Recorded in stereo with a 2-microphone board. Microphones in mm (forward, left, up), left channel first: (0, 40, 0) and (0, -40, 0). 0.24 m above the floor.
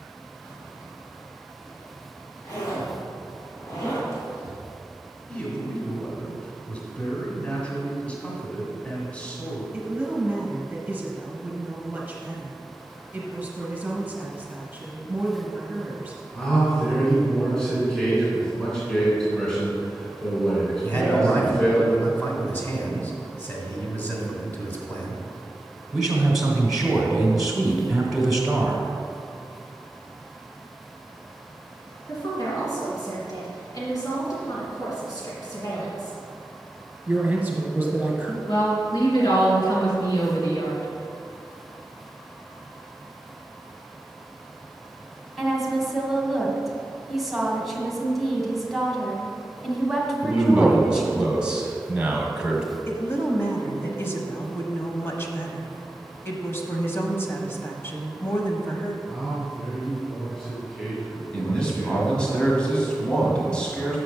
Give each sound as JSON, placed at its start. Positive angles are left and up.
{"t": 0.4, "sound": "a zipper", "side_deg": 45, "distance_m": 2.5}
{"t": 5.3, "sound": "a man speaking", "side_deg": 15, "distance_m": 1.3}
{"t": 9.7, "sound": "a woman speaking", "side_deg": -20, "distance_m": 1.4}
{"t": 16.3, "sound": "a man speaking", "side_deg": 10, "distance_m": 3.0}
{"t": 20.8, "sound": "a man speaking", "side_deg": 25, "distance_m": 1.7}
{"t": 25.9, "sound": "a man speaking", "side_deg": -5, "distance_m": 1.4}
{"t": 32.1, "sound": "a woman speaking", "side_deg": 45, "distance_m": 2.0}
{"t": 37.1, "sound": "a man speaking", "side_deg": -20, "distance_m": 1.7}
{"t": 38.5, "sound": "a woman speaking", "side_deg": 60, "distance_m": 2.5}
{"t": 45.4, "sound": "a woman speaking", "side_deg": 0, "distance_m": 1.6}
{"t": 50.2, "sound": "a man speaking", "side_deg": -10, "distance_m": 1.4}
{"t": 52.9, "sound": "a woman speaking", "side_deg": 30, "distance_m": 1.0}
{"t": 59.0, "sound": "a man speaking", "side_deg": 5, "distance_m": 2.5}
{"t": 61.3, "sound": "a man speaking", "side_deg": 10, "distance_m": 2.0}